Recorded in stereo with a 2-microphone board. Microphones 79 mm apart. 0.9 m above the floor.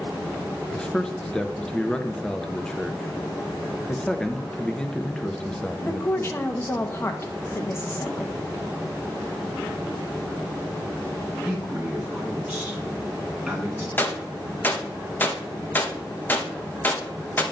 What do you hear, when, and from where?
0.7 s a man speaking: 10° left (ahead or behind), 0.5 m
5.8 s a woman speaking: 30° left (ahead or behind), 0.7 m
11.4 s a man speaking: 15° right (ahead or behind), 0.8 m
14.0 s a gunshot: 25° left (ahead or behind), 0.7 m